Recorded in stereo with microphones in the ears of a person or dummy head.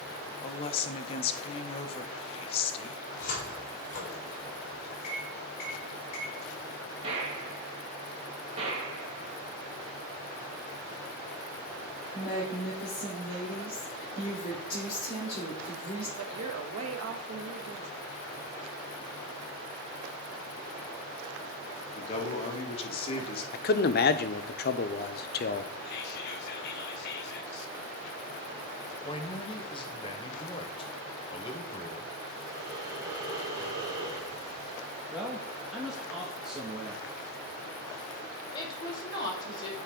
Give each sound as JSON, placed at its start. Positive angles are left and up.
{"t": 0.4, "sound": "a woman speaking", "side_deg": 35, "distance_m": 0.7}
{"t": 3.2, "sound": "a cupboard door", "side_deg": 45, "distance_m": 2.5}
{"t": 5.0, "sound": "a microwave", "side_deg": 55, "distance_m": 3.5}
{"t": 7.0, "sound": "a gunshot", "side_deg": -30, "distance_m": 2.0}
{"t": 12.1, "sound": "a woman speaking", "side_deg": 30, "distance_m": 2.5}
{"t": 16.2, "sound": "a woman speaking", "side_deg": -85, "distance_m": 1.2}
{"t": 21.9, "sound": "a man speaking", "side_deg": 35, "distance_m": 1.5}
{"t": 23.5, "sound": "a man speaking", "side_deg": 45, "distance_m": 0.5}
{"t": 25.9, "sound": "whispering", "side_deg": 60, "distance_m": 1.3}
{"t": 29.1, "sound": "a man speaking", "side_deg": 25, "distance_m": 0.7}
{"t": 32.3, "sound": "breathing", "side_deg": -20, "distance_m": 2.5}
{"t": 35.1, "sound": "a man speaking", "side_deg": -5, "distance_m": 1.0}
{"t": 38.5, "sound": "a woman speaking", "side_deg": 25, "distance_m": 2.5}